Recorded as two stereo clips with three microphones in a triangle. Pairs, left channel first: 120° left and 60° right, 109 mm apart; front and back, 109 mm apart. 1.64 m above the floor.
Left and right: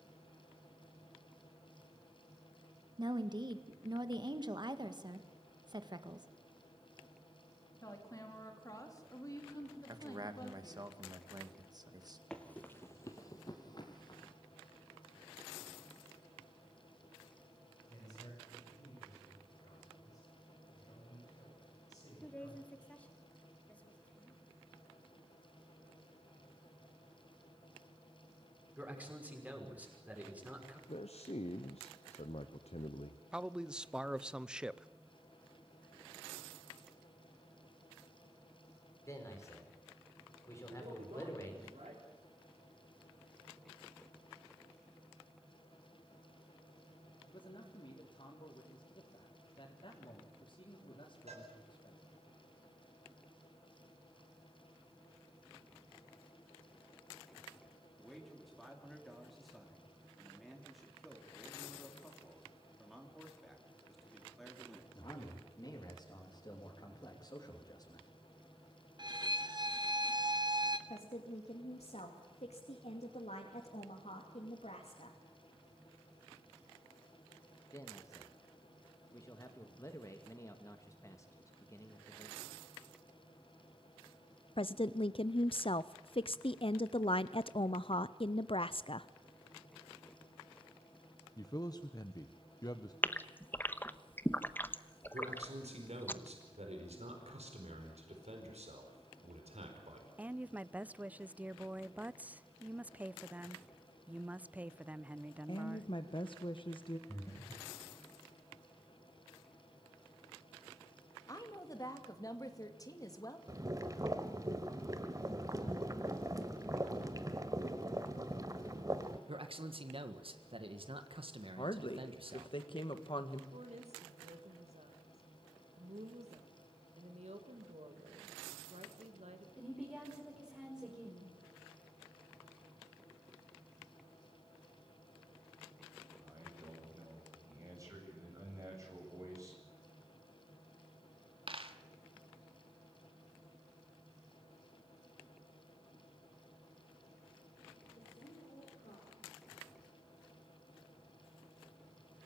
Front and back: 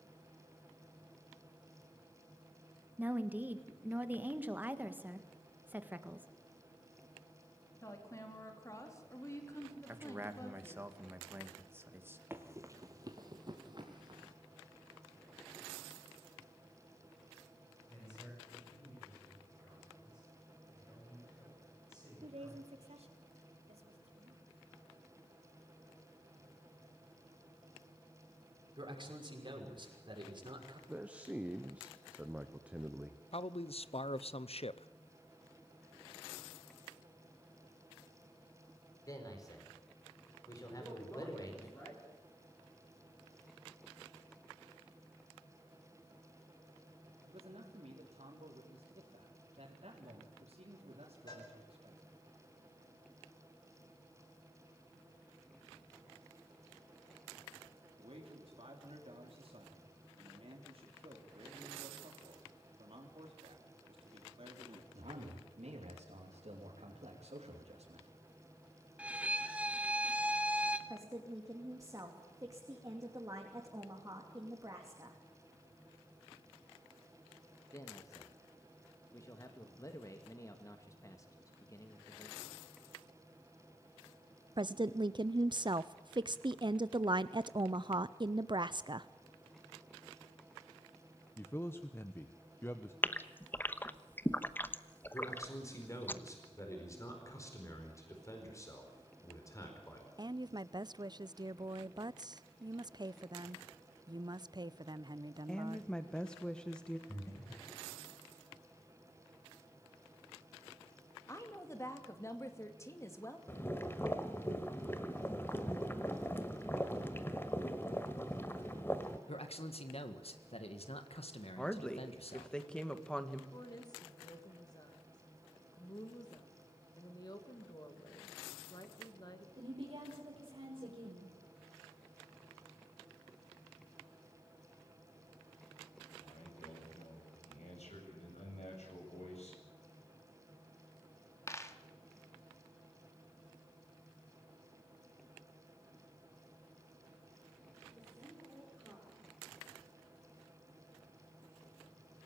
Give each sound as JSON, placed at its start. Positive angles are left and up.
{"t": 3.0, "sound": "a woman speaking", "azimuth_deg": -105, "distance_m": 1.8}
{"t": 7.8, "sound": "a woman speaking", "azimuth_deg": 60, "distance_m": 3.5}
{"t": 9.9, "sound": "a man speaking", "azimuth_deg": -110, "distance_m": 2.0}
{"t": 12.3, "sound": "running footsteps", "azimuth_deg": -175, "distance_m": 1.7}
{"t": 17.9, "sound": "a man speaking", "azimuth_deg": 65, "distance_m": 9.0}
{"t": 22.2, "sound": "a woman speaking", "azimuth_deg": -165, "distance_m": 3.5}
{"t": 28.8, "sound": "a man speaking", "azimuth_deg": -135, "distance_m": 6.0}
{"t": 30.9, "sound": "a man speaking", "azimuth_deg": 100, "distance_m": 1.0}
{"t": 33.3, "sound": "a man speaking", "azimuth_deg": 20, "distance_m": 0.8}
{"t": 39.1, "sound": "a man speaking", "azimuth_deg": 55, "distance_m": 5.0}
{"t": 40.7, "sound": "a man speaking", "azimuth_deg": -65, "distance_m": 5.5}
{"t": 47.2, "sound": "a man speaking", "azimuth_deg": 155, "distance_m": 3.5}
{"t": 51.3, "sound": "a cowbell", "azimuth_deg": -50, "distance_m": 9.5}
{"t": 58.0, "sound": "a man speaking", "azimuth_deg": -150, "distance_m": 3.0}
{"t": 64.9, "sound": "a man speaking", "azimuth_deg": 175, "distance_m": 3.0}
{"t": 69.0, "sound": "a violin", "azimuth_deg": -105, "distance_m": 1.5}
{"t": 70.9, "sound": "a woman speaking", "azimuth_deg": 120, "distance_m": 2.5}
{"t": 77.7, "sound": "a man speaking", "azimuth_deg": 60, "distance_m": 1.9}
{"t": 84.6, "sound": "a woman speaking", "azimuth_deg": 140, "distance_m": 0.5}
{"t": 91.4, "sound": "a man speaking", "azimuth_deg": 65, "distance_m": 1.0}
{"t": 93.0, "sound": "a gasp", "azimuth_deg": 60, "distance_m": 0.9}
{"t": 95.1, "sound": "a man speaking", "azimuth_deg": -60, "distance_m": 4.5}
{"t": 100.2, "sound": "a woman speaking", "azimuth_deg": -135, "distance_m": 0.6}
{"t": 105.5, "sound": "a woman speaking", "azimuth_deg": 80, "distance_m": 1.2}
{"t": 107.1, "sound": "breathing", "azimuth_deg": 65, "distance_m": 3.5}
{"t": 111.3, "sound": "a woman speaking", "azimuth_deg": 65, "distance_m": 2.5}
{"t": 113.5, "sound": "boiling", "azimuth_deg": -50, "distance_m": 1.6}
{"t": 119.3, "sound": "a man speaking", "azimuth_deg": -25, "distance_m": 1.7}
{"t": 121.6, "sound": "a woman speaking", "azimuth_deg": 80, "distance_m": 1.8}
{"t": 123.5, "sound": "a woman speaking", "azimuth_deg": -55, "distance_m": 2.5}
{"t": 129.6, "sound": "a woman speaking", "azimuth_deg": -140, "distance_m": 4.5}
{"t": 136.2, "sound": "a man speaking", "azimuth_deg": 0, "distance_m": 9.0}
{"t": 141.5, "sound": "a dropped coin", "azimuth_deg": -60, "distance_m": 1.6}
{"t": 147.9, "sound": "a woman speaking", "azimuth_deg": 95, "distance_m": 5.5}